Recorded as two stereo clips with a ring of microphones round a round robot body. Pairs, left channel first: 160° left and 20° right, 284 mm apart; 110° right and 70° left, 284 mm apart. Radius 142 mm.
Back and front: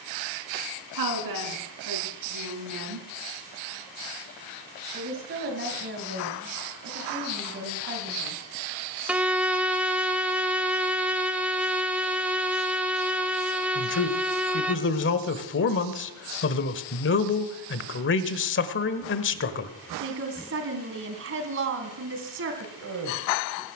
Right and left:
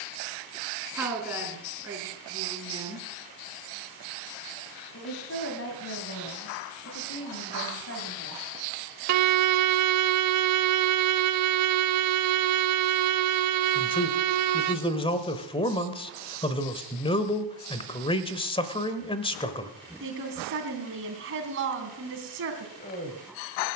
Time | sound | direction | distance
0.9 | a woman speaking | 15° right | 4 m
4.9 | a woman speaking | 70° right | 2.5 m
9.1 | a violin | 65° left | 0.7 m
13.8 | a man speaking | 175° right | 1.2 m
20.0 | a woman speaking | 20° left | 3 m
22.8 | a man speaking | 50° right | 1.8 m